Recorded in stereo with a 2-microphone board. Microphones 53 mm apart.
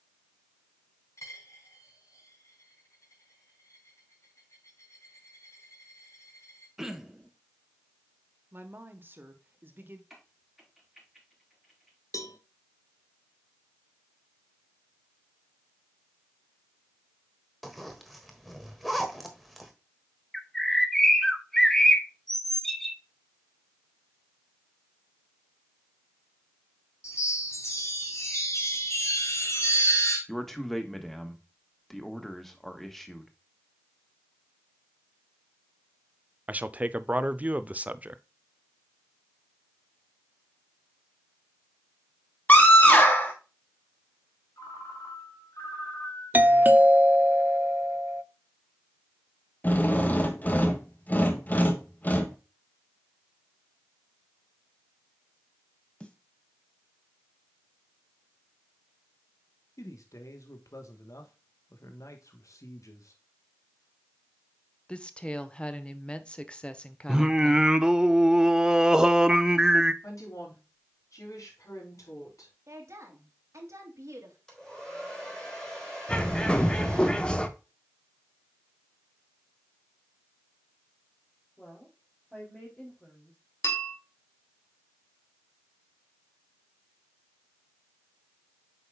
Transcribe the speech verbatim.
My mind, sir, is beginning... You are too late, madame. The orders are issued. I shall take a broader view of the subject. These days were pleasant enough, but her nights were sieges. This tale had an immense success in Kharkov. twenty-one. Jewish poem taught. They're done, and done beautifully. Well, I've made inquiries.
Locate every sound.
1.2 s a dropped coin: 70° left (ahead or behind), 3.5 m
6.8 s throat clearing: 10° right (ahead or behind), 0.9 m
8.5 s a woman speaking: 40° right (ahead or behind), 1.1 m
10.1 s a crack: 5° right (ahead or behind), 4 m
12.1 s a cowbell: 75° left (ahead or behind), 0.7 m
17.6 s a zipper: centre (ahead or behind), 1.2 m
20.3 s a bird: 5° left (ahead or behind), 0.7 m
27.0 s a chime: 60° left (ahead or behind), 4 m
30.3 s a man speaking: 5° left (ahead or behind), 1.3 m
36.5 s a man speaking: 25° right (ahead or behind), 0.5 m
42.5 s a scream: 35° left (ahead or behind), 2.5 m
44.6 s a ringtone: 80° left, 2 m
46.3 s a doorbell: 35° right (ahead or behind), 0.6 m
49.6 s a drill: 30° left (ahead or behind), 1.1 m
56.0 s a snare drum: 15° left (ahead or behind), 1.3 m
59.8 s a man speaking: 75° left (ahead or behind), 1.1 m
64.9 s a woman speaking: 20° left (ahead or behind), 0.9 m
67.1 s singing: 10° right (ahead or behind), 0.6 m
70.0 s a woman speaking: 85° left, 4 m
72.7 s a woman speaking: 65° right (ahead or behind), 2.5 m
74.5 s a hair dryer: 10° left (ahead or behind), 4 m
76.1 s a bird: 20° left (ahead or behind), 0.8 m
81.6 s a woman speaking: 15° left (ahead or behind), 3 m
83.6 s a bell: 55° left (ahead or behind), 2.0 m